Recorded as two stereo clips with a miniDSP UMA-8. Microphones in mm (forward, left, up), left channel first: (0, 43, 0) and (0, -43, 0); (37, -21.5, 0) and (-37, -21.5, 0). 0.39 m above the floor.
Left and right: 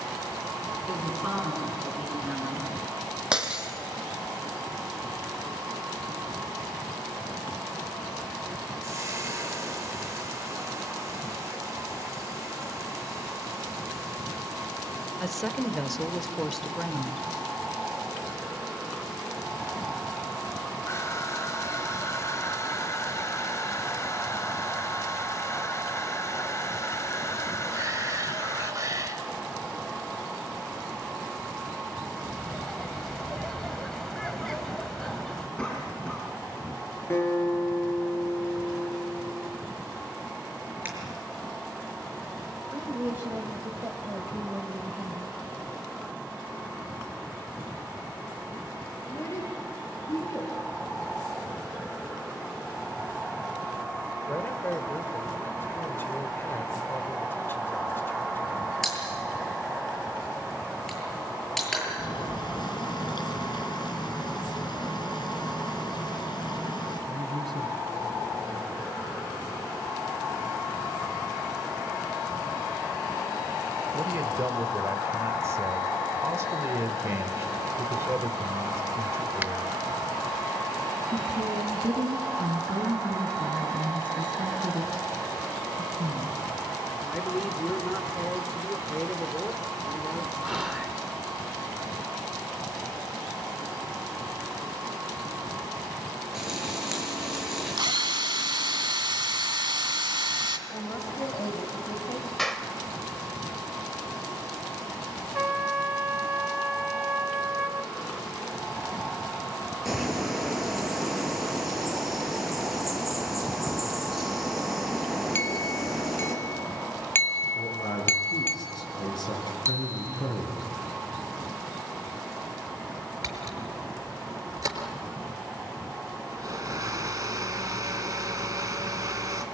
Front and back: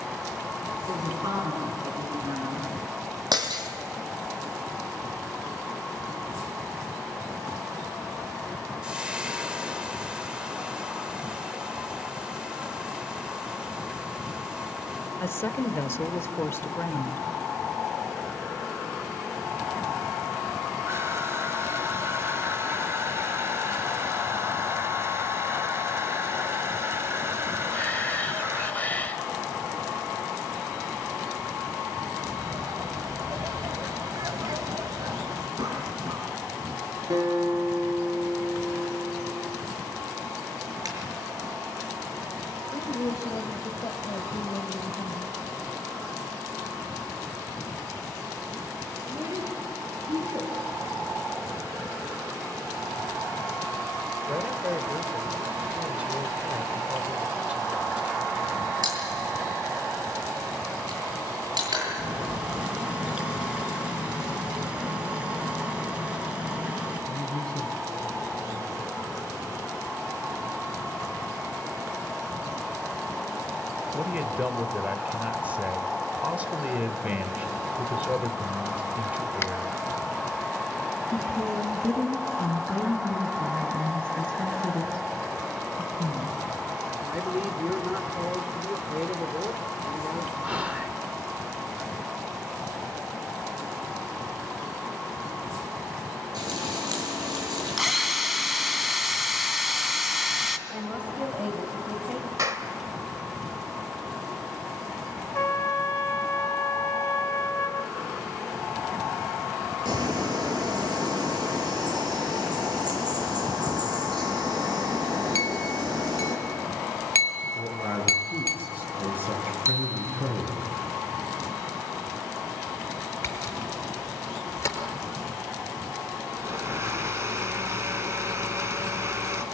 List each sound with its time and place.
0.9 s a woman speaking: 165° right, 5.5 m
3.3 s breaking glass: 170° right, 3.5 m
8.8 s frying: 110° right, 1.1 m
15.2 s a woman speaking: 5° left, 1.0 m
20.9 s crushing: 135° left, 1.6 m
27.7 s a shout: 60° right, 2.5 m
32.2 s laughter: 175° left, 2.5 m
35.6 s a cough: 170° left, 3.5 m
37.1 s a guitar: 150° left, 5 m
40.9 s a finger snap: 155° right, 6 m
42.7 s a woman speaking: 30° right, 1.7 m
49.0 s a child speaking: 140° left, 5 m
54.3 s a man speaking: 125° left, 1.7 m
58.8 s a pop: 175° left, 9 m
62.0 s boiling: 105° left, 3 m
67.1 s a man speaking: 80° right, 4 m
73.9 s a man speaking: 125° right, 1.4 m
79.4 s a finger snap: 35° right, 0.9 m
81.1 s a woman speaking: 110° right, 3.5 m
87.0 s a man speaking: 160° left, 1.2 m
90.4 s whispering: 160° right, 1.0 m
96.3 s frying: 175° right, 9 m
97.8 s a drill: 95° right, 1.7 m
100.7 s a woman speaking: 115° left, 2.5 m
102.4 s a clap: 175° left, 1.6 m
105.3 s a trumpet: 30° right, 2 m
109.8 s a bird: 175° right, 6 m
115.3 s a clink: 35° left, 1.9 m
117.5 s a man speaking: 120° left, 4.5 m
119.7 s a bicycle bell: 140° right, 2 m
123.2 s a camera shutter: 50° right, 4 m
126.3 s a blender: 130° right, 2.0 m